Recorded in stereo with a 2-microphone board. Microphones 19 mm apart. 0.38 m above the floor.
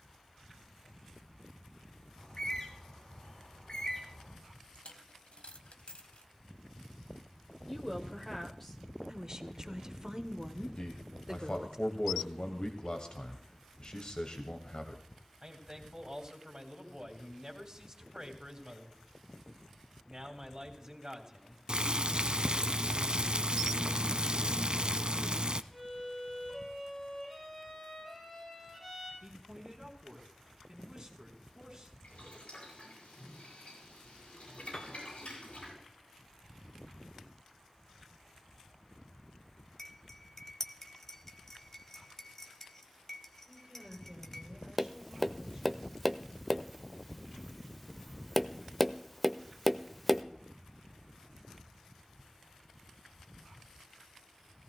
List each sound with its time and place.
2.2 s a bird: 40° left (ahead or behind), 4 m
4.8 s a dropped coin: 75° left (ahead or behind), 1.0 m
7.7 s a woman speaking: 10° left (ahead or behind), 1.3 m
9.1 s a woman speaking: 30° right (ahead or behind), 0.9 m
10.8 s a man speaking: 50° left (ahead or behind), 1.7 m
15.4 s a man speaking: 35° right (ahead or behind), 3 m
21.7 s boiling: 50° right (ahead or behind), 0.6 m
25.7 s a violin: 10° left (ahead or behind), 4.5 m
29.2 s a man speaking: 30° right (ahead or behind), 4.5 m
32.0 s boiling: 75° left (ahead or behind), 9.5 m
34.7 s a piano: 45° left (ahead or behind), 1.4 m
39.8 s cutlery clinking: 20° left (ahead or behind), 1.1 m
43.5 s a woman speaking: 30° right (ahead or behind), 9.5 m
44.8 s tapping: 5° left (ahead or behind), 0.6 m